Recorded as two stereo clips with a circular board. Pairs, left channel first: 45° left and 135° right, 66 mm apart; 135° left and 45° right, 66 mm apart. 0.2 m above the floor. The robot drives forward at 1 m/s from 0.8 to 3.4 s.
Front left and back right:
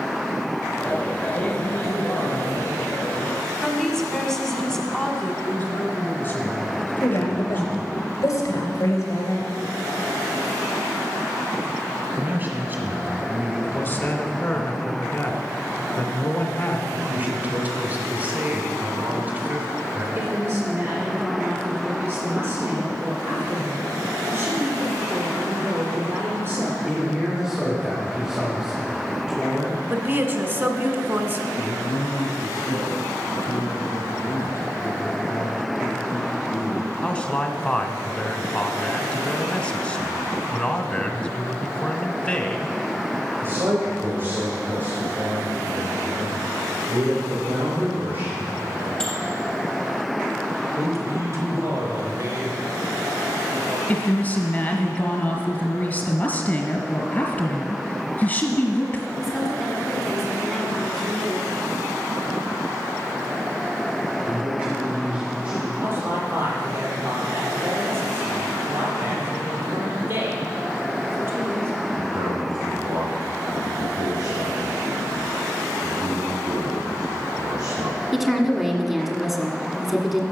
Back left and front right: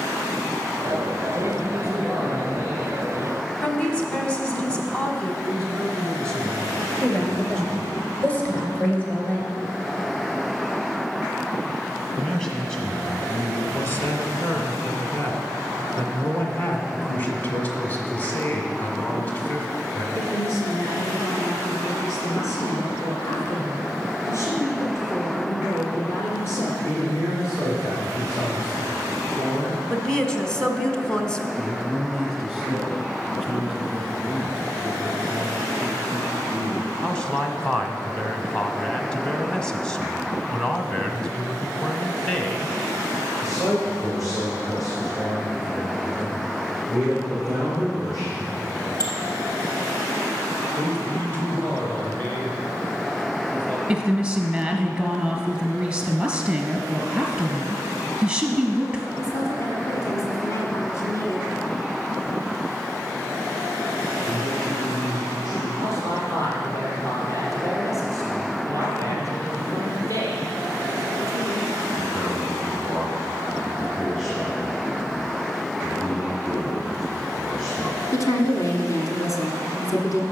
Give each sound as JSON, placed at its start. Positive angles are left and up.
{"t": 1.3, "sound": "a man speaking", "azimuth_deg": 15, "distance_m": 3.5}
{"t": 3.6, "sound": "a woman speaking", "azimuth_deg": 110, "distance_m": 1.1}
{"t": 5.4, "sound": "a man speaking", "azimuth_deg": 65, "distance_m": 1.7}
{"t": 7.0, "sound": "a woman speaking", "azimuth_deg": 70, "distance_m": 3.0}
{"t": 12.2, "sound": "a man speaking", "azimuth_deg": -150, "distance_m": 1.4}
{"t": 13.6, "sound": "a man speaking", "azimuth_deg": 90, "distance_m": 1.4}
{"t": 16.9, "sound": "a man speaking", "azimuth_deg": 180, "distance_m": 1.9}
{"t": 20.1, "sound": "a woman speaking", "azimuth_deg": 180, "distance_m": 3.0}
{"t": 26.9, "sound": "a man speaking", "azimuth_deg": 150, "distance_m": 2.0}
{"t": 29.9, "sound": "a woman speaking", "azimuth_deg": -155, "distance_m": 1.2}
{"t": 31.6, "sound": "a man speaking", "azimuth_deg": 50, "distance_m": 3.0}
{"t": 37.0, "sound": "a man speaking", "azimuth_deg": 80, "distance_m": 1.1}
{"t": 43.4, "sound": "a man speaking", "azimuth_deg": -175, "distance_m": 5.0}
{"t": 49.0, "sound": "dishes clattering", "azimuth_deg": 120, "distance_m": 2.5}
{"t": 50.8, "sound": "a man speaking", "azimuth_deg": -165, "distance_m": 3.0}
{"t": 53.9, "sound": "a woman speaking", "azimuth_deg": 15, "distance_m": 1.3}
{"t": 59.2, "sound": "a woman speaking", "azimuth_deg": 130, "distance_m": 1.7}
{"t": 64.2, "sound": "a man speaking", "azimuth_deg": 160, "distance_m": 3.0}
{"t": 65.8, "sound": "a man speaking", "azimuth_deg": 175, "distance_m": 4.0}
{"t": 72.0, "sound": "a man speaking", "azimuth_deg": -140, "distance_m": 3.5}
{"t": 78.1, "sound": "a woman speaking", "azimuth_deg": 140, "distance_m": 1.6}